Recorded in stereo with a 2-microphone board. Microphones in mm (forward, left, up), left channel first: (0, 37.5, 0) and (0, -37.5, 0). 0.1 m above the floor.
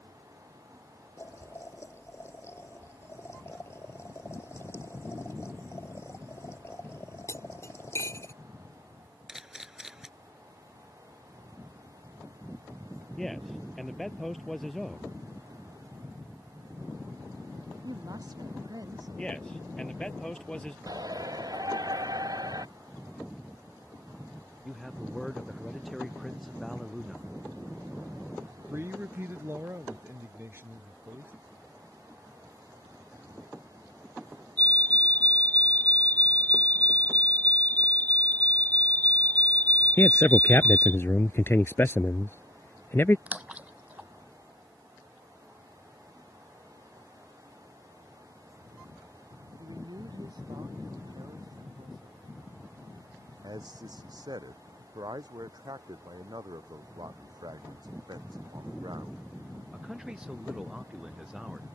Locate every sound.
1.2 s boiling: 35° left (ahead or behind)
7.3 s cutlery clinking: 40° left (ahead or behind)
9.3 s a camera shutter: 5° right (ahead or behind)
13.2 s a man speaking: 5° left (ahead or behind)
17.8 s a woman speaking: 60° right (ahead or behind)
19.2 s a man speaking: 15° left (ahead or behind)
20.9 s a shout: 60° right (ahead or behind)
24.6 s a man speaking: centre (ahead or behind)
28.7 s a man speaking: 30° right (ahead or behind)
34.6 s a fire alarm: 20° left (ahead or behind)
40.0 s a man speaking: 30° left (ahead or behind)
43.3 s a splash: 20° right (ahead or behind)
49.6 s a man speaking: 65° right (ahead or behind)
53.4 s a man speaking: 65° right (ahead or behind)
59.7 s a man speaking: 10° right (ahead or behind)